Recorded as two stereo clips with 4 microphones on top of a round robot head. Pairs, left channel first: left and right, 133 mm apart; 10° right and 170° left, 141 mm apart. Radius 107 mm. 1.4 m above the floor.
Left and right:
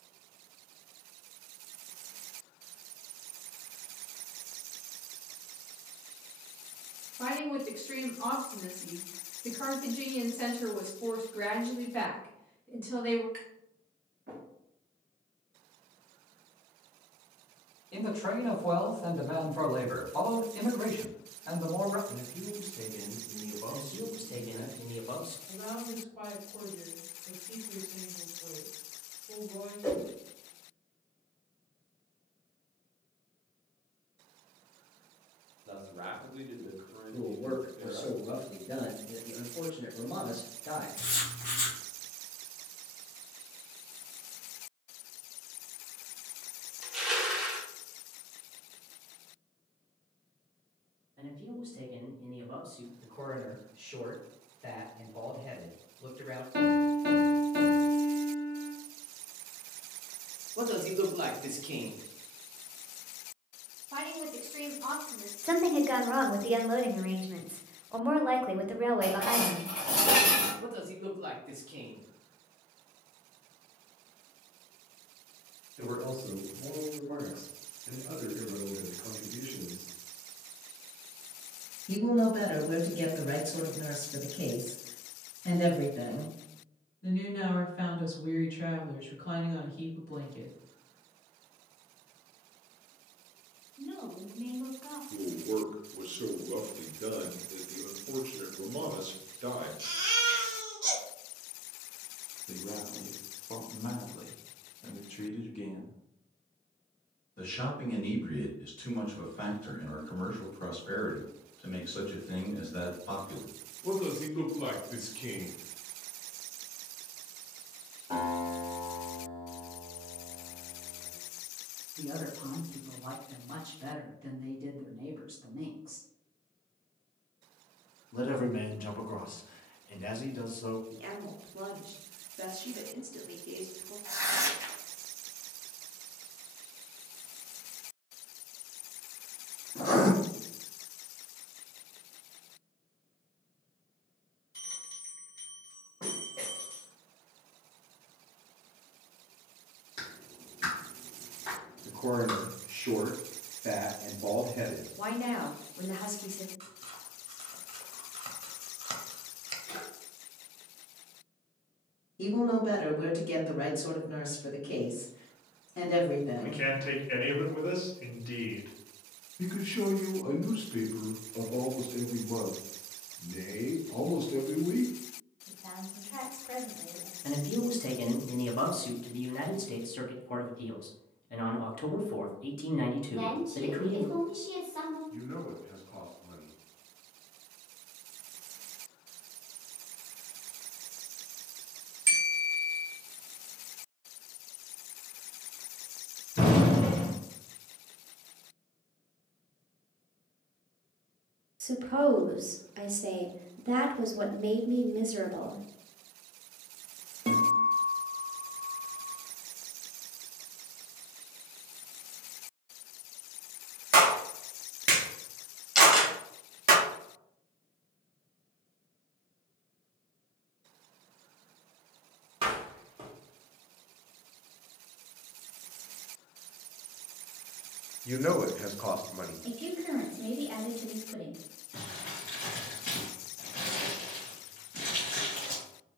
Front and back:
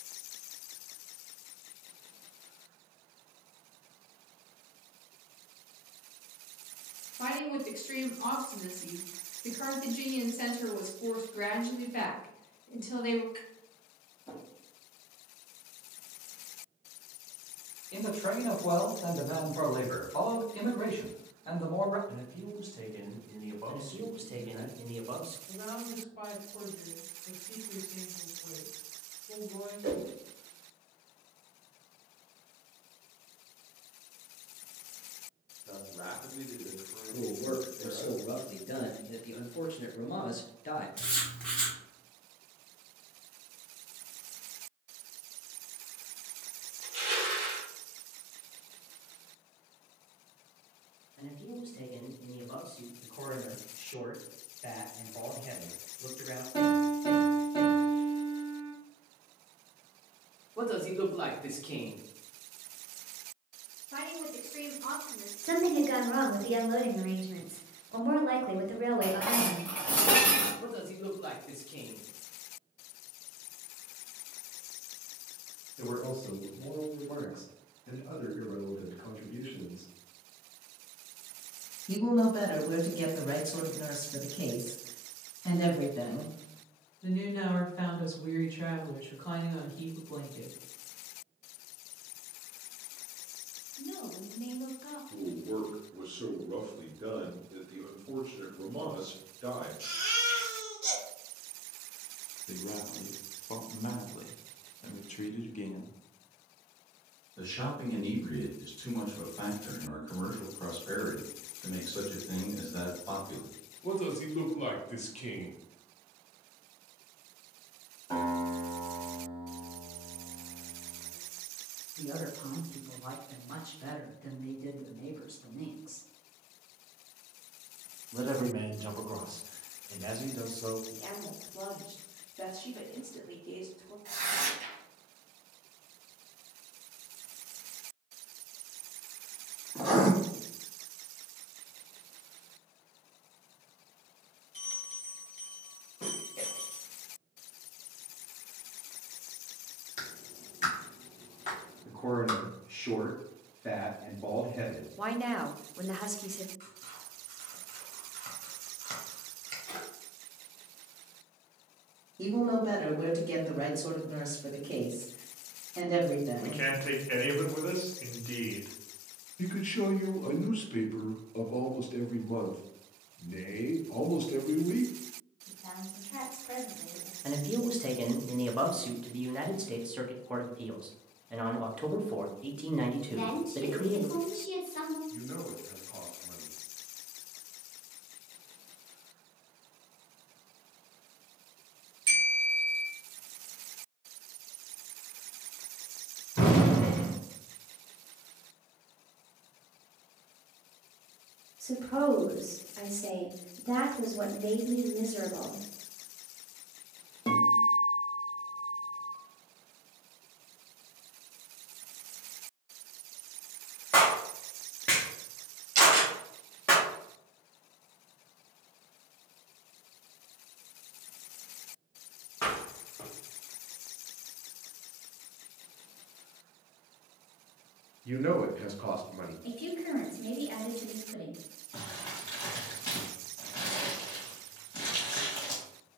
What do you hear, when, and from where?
7.2 s a woman speaking: 15° left, 0.8 m
13.3 s tapping: 70° right, 0.7 m
17.9 s a man speaking: 40° left, 1.3 m
22.1 s a man speaking: 110° left, 1.4 m
23.7 s a man speaking: 135° left, 0.7 m
25.5 s a woman speaking: straight ahead, 1.2 m
29.8 s a whoosh: 165° left, 0.6 m
35.7 s a man speaking: 120° right, 0.9 m
37.1 s a man speaking: 20° left, 0.6 m
41.0 s writing: 75° left, 1.2 m
46.8 s crushing: 175° right, 0.5 m
51.2 s a man speaking: 20° right, 1.0 m
53.0 s a man speaking: 20° left, 1.2 m
56.5 s a piano: 75° right, 0.7 m
60.6 s a man speaking: 85° right, 0.8 m
63.9 s a woman speaking: 140° right, 0.8 m
65.4 s a woman speaking: 165° right, 0.6 m
69.0 s dishes clattering: 70° left, 0.7 m
70.6 s a man speaking: 45° right, 0.5 m
75.8 s a man speaking: 60° right, 1.0 m
81.9 s a woman speaking: 55° left, 1.8 m
87.0 s a woman speaking: 60° left, 1.7 m
93.8 s a woman speaking: 5° left, 0.6 m
95.1 s a man speaking: 120° right, 0.6 m
99.8 s a baby crying: 130° right, 0.8 m
102.5 s a man speaking: 30° left, 0.5 m
107.4 s a man speaking: 55° left, 1.8 m
113.8 s a man speaking: 30° left, 1.0 m
118.1 s a guitar: 50° right, 1.3 m
122.0 s a woman speaking: 30° right, 1.4 m
128.1 s a man speaking: 110° left, 0.7 m
130.9 s a woman speaking: 75° right, 0.7 m
134.1 s tearing paper: 155° right, 0.7 m
139.8 s writing: 80° left, 1.5 m
144.5 s a bell: 20° left, 1.6 m
150.0 s a clap: 30° left, 1.0 m
151.8 s a man speaking: 90° right, 0.6 m
155.0 s a woman speaking: 85° left, 0.6 m
156.6 s scissors: 135° right, 0.7 m
159.7 s a drawer: 55° left, 1.9 m
162.2 s a woman speaking: 105° left, 0.9 m
166.4 s a man speaking: 70° left, 1.0 m
169.4 s a man speaking: 25° left, 0.7 m
175.5 s a woman speaking: 45° left, 1.5 m
177.2 s a man speaking: 90° left, 0.7 m
183.1 s a woman speaking: 15° left, 1.2 m
185.1 s a man speaking: 65° left, 1.6 m
192.1 s a bell: 145° right, 1.1 m
196.4 s an explosion: 60° left, 2.0 m
201.6 s a woman speaking: 115° right, 0.6 m
207.3 s a guitar: 60° right, 0.5 m
213.9 s a clap: 90° right, 0.6 m
215.8 s a camera shutter: 175° right, 0.8 m
222.4 s a door slam: 75° right, 0.6 m
228.1 s a man speaking: 170° left, 0.5 m
229.4 s a woman speaking: straight ahead, 1.0 m
231.7 s crumpling: 55° left, 1.8 m